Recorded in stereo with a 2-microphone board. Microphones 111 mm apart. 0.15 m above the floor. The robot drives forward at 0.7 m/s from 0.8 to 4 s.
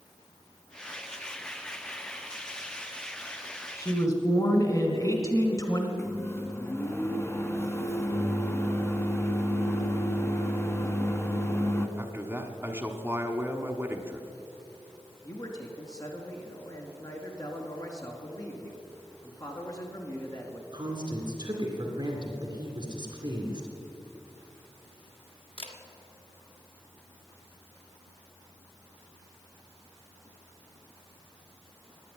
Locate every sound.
3.8 s a woman speaking: 30° left (ahead or behind), 1.6 m
6.0 s a microwave: 25° left (ahead or behind), 0.9 m
12.0 s a man speaking: 20° right (ahead or behind), 1.1 m
15.2 s a man speaking: 35° left (ahead or behind), 2 m
20.7 s a woman speaking: 40° right (ahead or behind), 2.5 m
25.6 s a camera shutter: 55° left (ahead or behind), 1.3 m